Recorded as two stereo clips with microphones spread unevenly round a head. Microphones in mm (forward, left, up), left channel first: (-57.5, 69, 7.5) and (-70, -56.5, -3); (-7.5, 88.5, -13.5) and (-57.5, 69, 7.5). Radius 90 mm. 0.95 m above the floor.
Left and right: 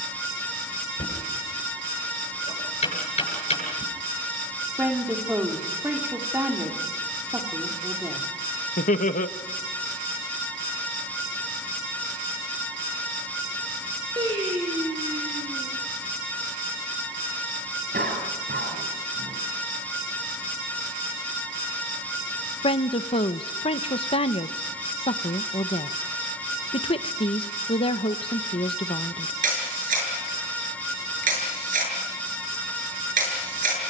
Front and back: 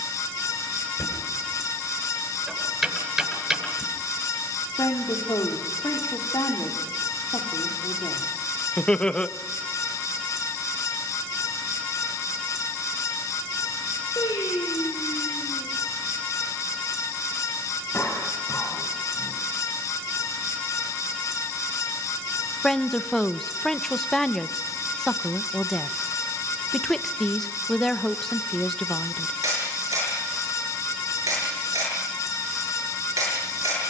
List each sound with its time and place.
1.0 s knocking: 120° left, 9.5 m
4.8 s a woman speaking: 20° right, 3 m
8.8 s laughter: 80° left, 1.1 m
14.2 s singing: 25° right, 4 m
17.9 s a cough: 60° right, 7.5 m
22.6 s a woman speaking: 65° left, 0.9 m
29.4 s a camera shutter: 105° right, 7 m